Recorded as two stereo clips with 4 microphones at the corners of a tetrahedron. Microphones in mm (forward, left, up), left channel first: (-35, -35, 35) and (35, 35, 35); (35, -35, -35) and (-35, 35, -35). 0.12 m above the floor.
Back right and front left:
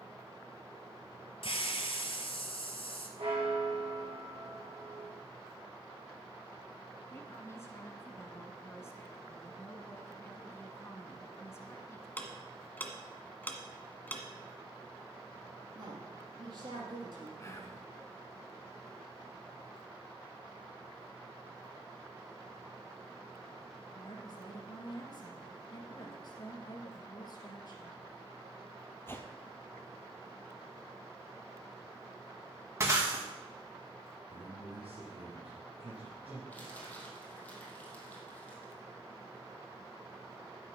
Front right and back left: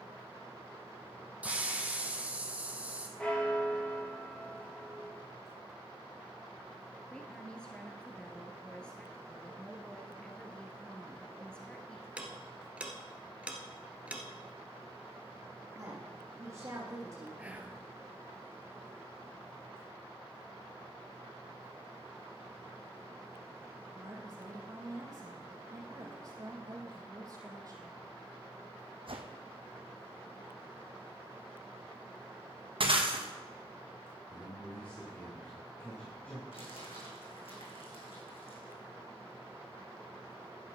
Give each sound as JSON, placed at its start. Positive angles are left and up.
{"t": 1.4, "sound": "a hiss", "azimuth_deg": -150, "distance_m": 1.3}
{"t": 3.2, "sound": "a bell", "azimuth_deg": 35, "distance_m": 4.0}
{"t": 7.1, "sound": "a woman speaking", "azimuth_deg": -115, "distance_m": 1.4}
{"t": 12.2, "sound": "ticking", "azimuth_deg": -170, "distance_m": 1.5}
{"t": 15.8, "sound": "a woman speaking", "azimuth_deg": 80, "distance_m": 4.5}
{"t": 17.4, "sound": "whispering", "azimuth_deg": -160, "distance_m": 1.8}
{"t": 23.9, "sound": "a woman speaking", "azimuth_deg": -175, "distance_m": 3.0}
{"t": 29.1, "sound": "a whoosh", "azimuth_deg": 160, "distance_m": 1.2}
{"t": 32.8, "sound": "breaking glass", "azimuth_deg": 105, "distance_m": 2.5}
{"t": 34.3, "sound": "a man speaking", "azimuth_deg": 25, "distance_m": 4.0}
{"t": 36.5, "sound": "crumpling", "azimuth_deg": -60, "distance_m": 3.5}